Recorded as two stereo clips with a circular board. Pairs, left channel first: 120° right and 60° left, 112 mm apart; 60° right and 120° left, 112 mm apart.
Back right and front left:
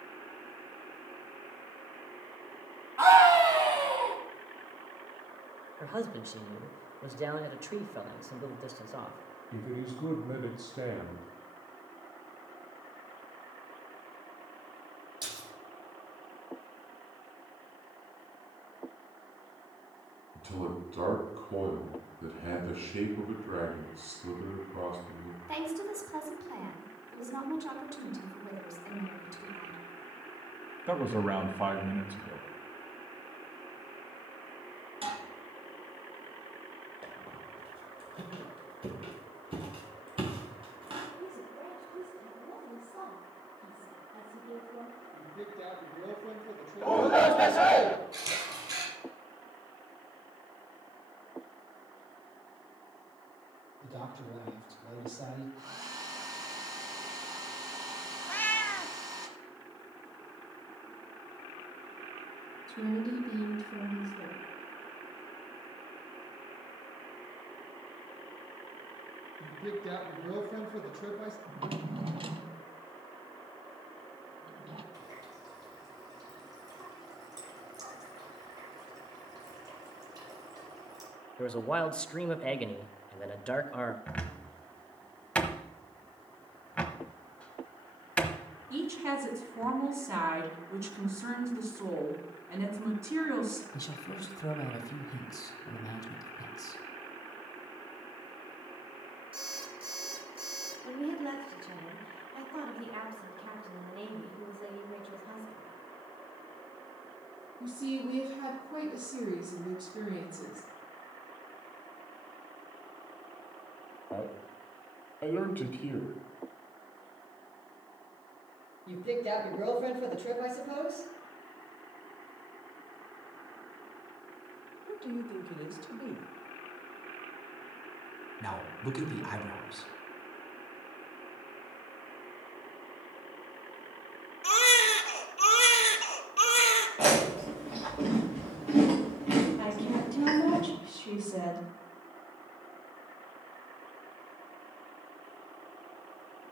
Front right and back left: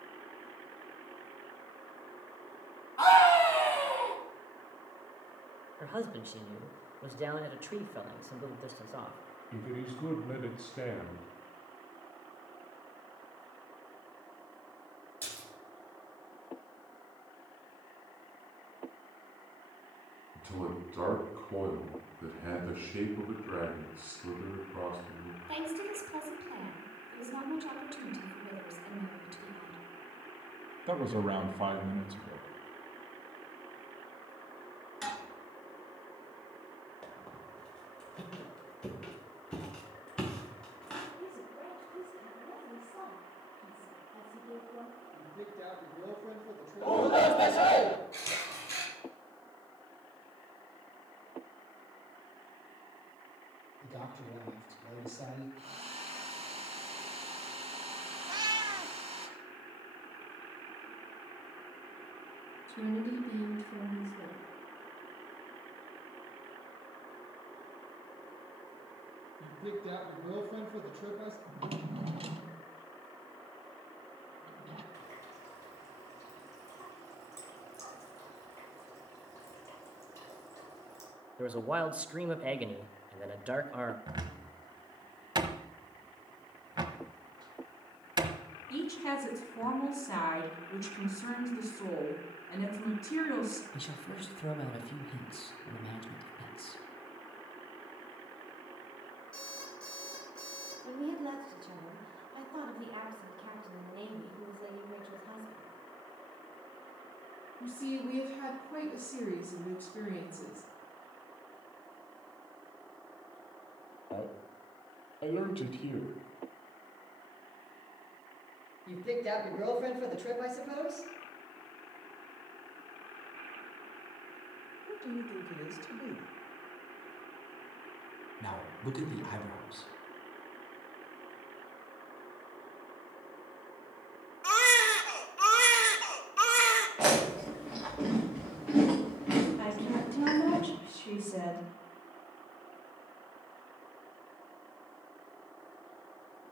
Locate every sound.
3.0 s a scream: 5° right, 2.5 m; by 4.2 s 15° left, 4 m
5.8 s a man speaking: 80° left, 1.2 m
9.5 s a man speaking: 15° left, 1.4 m
15.2 s a splash: 10° left, 6.5 m
20.4 s a man speaking: 45° left, 4 m
25.5 s a woman speaking: 120° left, 3 m
30.9 s a man speaking: 130° left, 1.9 m
35.0 s dishes clattering: 30° left, 3 m
37.0 s a squeak: 20° left, 4 m
41.2 s a woman speaking: 25° left, 7.5 m
45.1 s a woman speaking: 55° left, 5.5 m
46.8 s a shout: 40° right, 1.6 m
48.1 s a camera shutter: 5° left, 5 m
53.8 s a man speaking: 5° left, 8 m
55.5 s a hair dryer: 115° left, 1.9 m
58.3 s a cat meowing: 165° left, 0.6 m
62.7 s a woman speaking: 5° left, 3.5 m
69.4 s a woman speaking: 95° left, 3 m
71.5 s a drawer: 95° left, 1.0 m
74.9 s a running tap: 5° left, 5 m
81.4 s a man speaking: 175° left, 0.8 m
84.1 s a cupboard door: 160° left, 1.0 m
88.7 s a woman speaking: 5° right, 3.5 m
93.7 s a man speaking: 70° right, 1.8 m
99.3 s an alarm clock: 20° left, 8 m
100.8 s a woman speaking: 85° left, 3 m
107.6 s a woman speaking: 15° left, 5 m
114.1 s a man speaking: 50° right, 1.6 m
118.9 s a woman speaking: 35° left, 6 m
124.9 s a woman speaking: 70° left, 1.8 m
128.4 s a man speaking: 30° right, 2 m
134.4 s a baby crying: 135° right, 1.8 m
137.0 s chewing: 35° left, 7 m
139.6 s a woman speaking: 10° left, 6.5 m